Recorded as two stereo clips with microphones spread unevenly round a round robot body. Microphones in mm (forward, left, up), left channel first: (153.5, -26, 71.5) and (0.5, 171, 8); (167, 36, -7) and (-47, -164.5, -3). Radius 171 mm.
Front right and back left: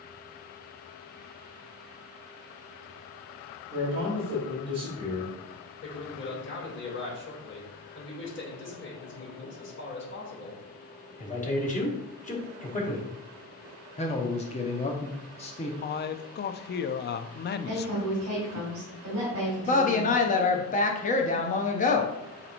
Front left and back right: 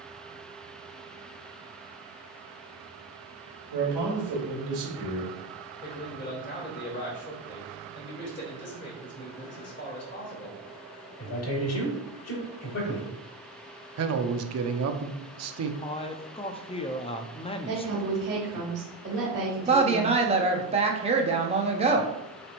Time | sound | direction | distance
3.7 | a man speaking | 165° right | 2.5 m
5.8 | a man speaking | 5° right | 3.5 m
11.2 | a man speaking | 15° left | 2.5 m
14.0 | a man speaking | 125° right | 0.8 m
15.8 | a man speaking | 10° right | 0.5 m
17.7 | a woman speaking | 165° left | 2 m
19.7 | a woman speaking | 100° right | 0.8 m